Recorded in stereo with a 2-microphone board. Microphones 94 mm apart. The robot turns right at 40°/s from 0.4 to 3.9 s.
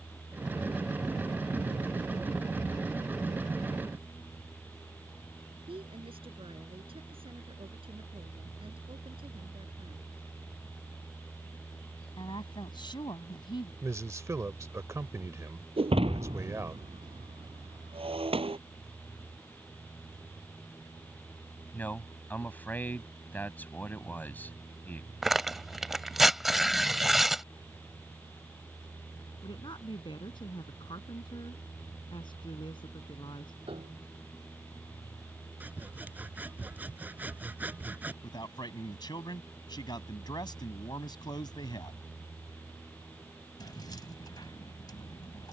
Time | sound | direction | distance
5.7 | a woman speaking | 75° right (ahead or behind) | ?
12.2 | a woman speaking | 55° left (ahead or behind) | ?
13.8 | a man speaking | 30° right (ahead or behind) | ?
15.8 | breaking glass | 90° right | ?
21.7 | a man speaking | 20° left (ahead or behind) | ?
25.2 | tearing paper | centre (ahead or behind) | ?
29.4 | a woman speaking | 55° left (ahead or behind) | ?
33.7 | a piano | 85° right | ?
35.6 | sawing | 20° right (ahead or behind) | ?
38.2 | a man speaking | 50° left (ahead or behind) | ?
43.6 | keys jangling | 50° left (ahead or behind) | ?